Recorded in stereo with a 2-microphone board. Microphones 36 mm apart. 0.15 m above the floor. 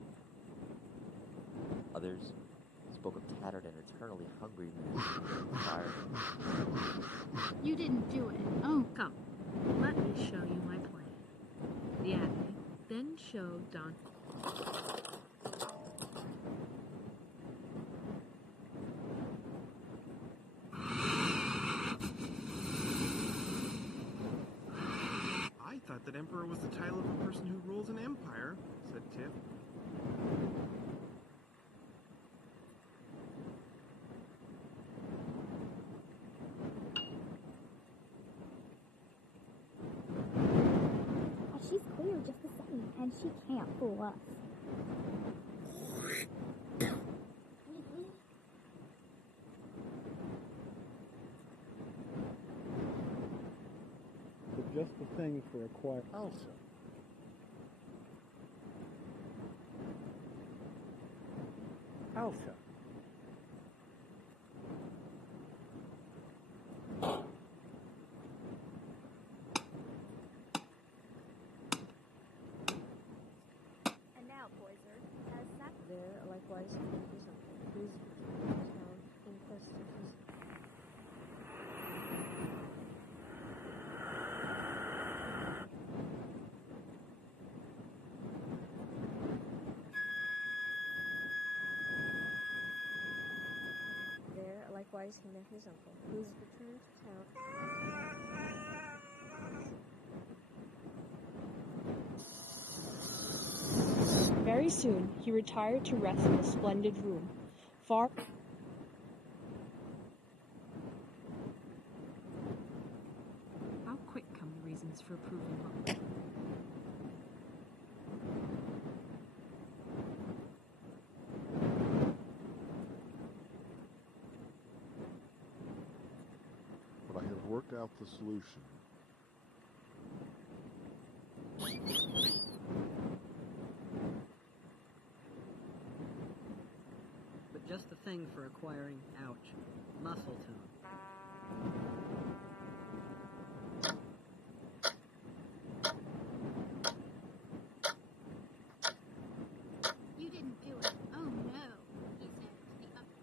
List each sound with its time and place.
1.9 s a man speaking: 45° left (ahead or behind); by 5.9 s 80° left
4.9 s breathing: 60° right (ahead or behind)
7.6 s a woman speaking: 5° left (ahead or behind)
8.9 s a woman speaking: 5° left (ahead or behind)
14.1 s a drawer: 65° right (ahead or behind)
20.7 s breathing: 25° right (ahead or behind)
25.6 s a man speaking: 5° left (ahead or behind)
37.0 s a piano: 60° left (ahead or behind)
41.5 s a woman speaking: 60° left (ahead or behind)
45.6 s throat clearing: 55° left (ahead or behind)
47.7 s a child speaking: 55° left (ahead or behind)
54.6 s a man speaking: 65° left (ahead or behind)
56.1 s a man speaking: centre (ahead or behind)
62.1 s a man speaking: 40° right (ahead or behind)
67.0 s knocking: 50° left (ahead or behind)
69.5 s an alarm: 15° right (ahead or behind)
74.2 s a woman speaking: 80° right
75.8 s a woman speaking: 80° left
80.3 s breathing: 85° right
89.9 s a flute: centre (ahead or behind)
94.3 s a woman speaking: 75° right (ahead or behind)
97.3 s a cat meowing: 80° right
102.2 s a drill: 75° right (ahead or behind)
104.4 s a woman speaking: 20° right (ahead or behind)
108.2 s a snare drum: 70° right (ahead or behind)
113.9 s a woman speaking: 5° right (ahead or behind)
115.9 s a gunshot: 15° left (ahead or behind)
127.1 s a man speaking: 20° right (ahead or behind)
131.6 s a siren: 55° left (ahead or behind)
137.5 s a man speaking: 35° right (ahead or behind)
140.8 s a trumpet: 90° left
143.8 s ticking: 45° right (ahead or behind)
150.2 s a woman speaking: 35° right (ahead or behind)